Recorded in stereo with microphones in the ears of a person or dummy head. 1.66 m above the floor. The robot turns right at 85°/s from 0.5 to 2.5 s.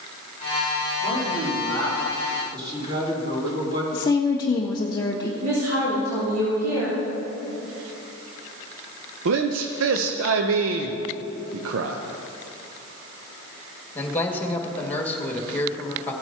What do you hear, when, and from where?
1.0 s a man speaking: 145° right, 4 m; by 3.8 s 15° right, 4 m
3.9 s a woman speaking: 15° left (ahead or behind), 0.6 m
5.4 s a woman speaking: 65° right (ahead or behind), 3.5 m
9.2 s a man speaking: 70° right (ahead or behind), 0.7 m
13.9 s a man speaking: 15° left (ahead or behind), 1.8 m